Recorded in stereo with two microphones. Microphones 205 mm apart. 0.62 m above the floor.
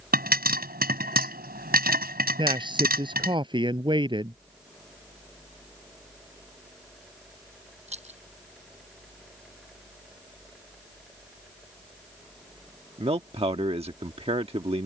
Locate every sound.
0.1 s a pop: 45° right (ahead or behind)
2.4 s a man speaking: 25° right (ahead or behind)
7.9 s keys jangling: 30° right (ahead or behind)
13.0 s a man speaking: 30° right (ahead or behind)